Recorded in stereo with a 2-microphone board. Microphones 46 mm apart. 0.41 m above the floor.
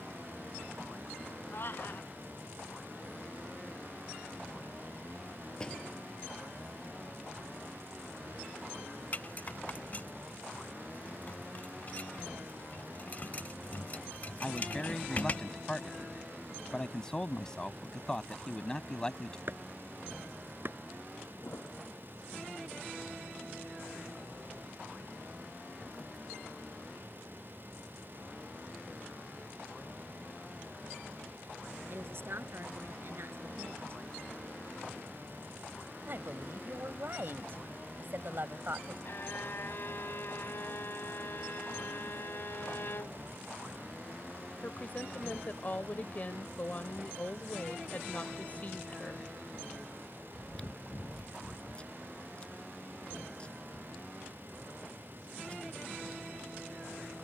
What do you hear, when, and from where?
1.5 s a cat meowing: 50° left (ahead or behind)
5.6 s a door slam: 15° left (ahead or behind)
9.1 s a rattle: 35° left (ahead or behind)
14.4 s a man speaking: 15° left (ahead or behind)
19.5 s chopping: 60° right (ahead or behind)
21.4 s a thud: 40° left (ahead or behind)
31.9 s a woman speaking: 65° right (ahead or behind)
36.1 s a woman speaking: 55° right (ahead or behind)
39.0 s a violin: 55° left (ahead or behind)
44.6 s a woman speaking: 35° left (ahead or behind)
50.3 s chewing: 20° left (ahead or behind)